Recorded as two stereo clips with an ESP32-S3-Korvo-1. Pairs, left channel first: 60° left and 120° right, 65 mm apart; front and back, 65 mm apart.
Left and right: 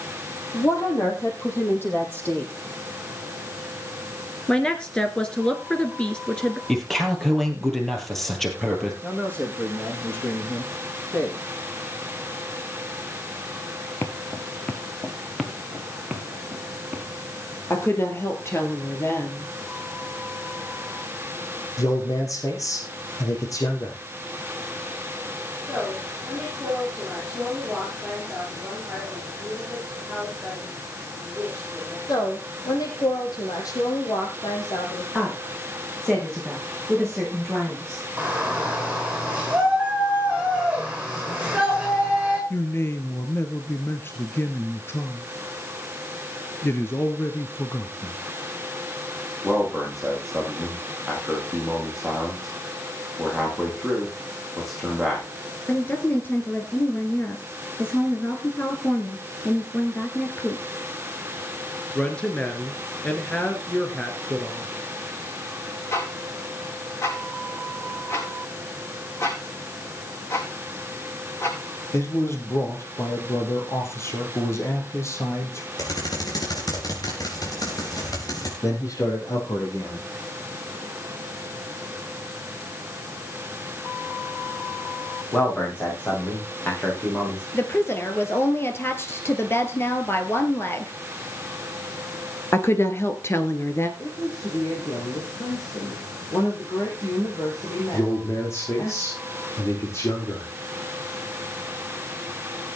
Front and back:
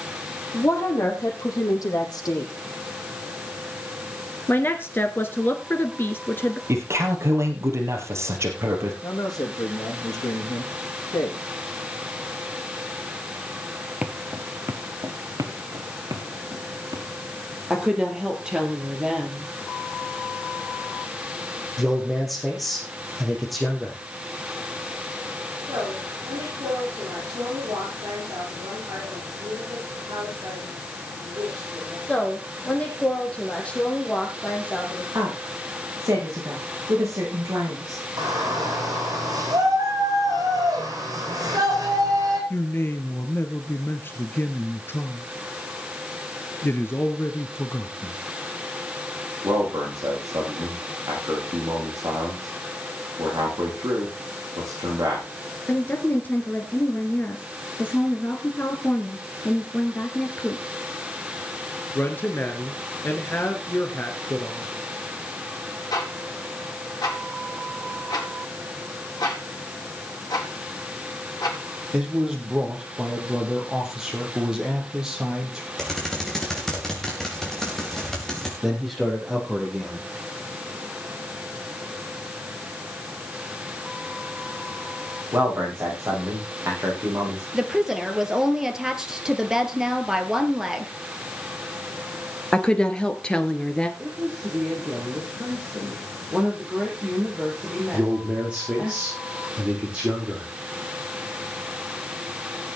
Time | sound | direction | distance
0.5 | a woman speaking | 30° left | 4 m
4.5 | a woman speaking | 5° right | 1.3 m
6.7 | a man speaking | 145° left | 2.5 m
9.0 | a man speaking | straight ahead | 3.5 m
14.0 | footsteps | 110° left | 1.8 m
17.7 | a woman speaking | 100° left | 3 m
21.8 | a man speaking | 90° left | 5.5 m
25.7 | a woman speaking | 155° left | 9 m
32.1 | a woman speaking | 70° left | 4 m
35.1 | a woman speaking | 140° left | 9 m
38.2 | a shout | 165° left | 5.5 m
42.5 | a man speaking | 30° left | 1.4 m
49.4 | a man speaking | 150° left | 6.5 m
55.7 | a woman speaking | 35° left | 2 m
62.0 | a woman speaking | 5° left | 2.0 m
65.9 | ticking | 15° left | 4 m
71.9 | a man speaking | 100° left | 4 m
75.8 | typing on a keyboard | 80° left | 4 m
78.6 | a man speaking | 90° left | 4 m
85.3 | a man speaking | 125° left | 8.5 m
87.5 | a woman speaking | 100° left | 1.9 m
92.5 | a woman speaking | 65° left | 1.4 m
94.0 | a woman speaking | 100° left | 4.5 m
97.9 | a man speaking | 105° left | 7.5 m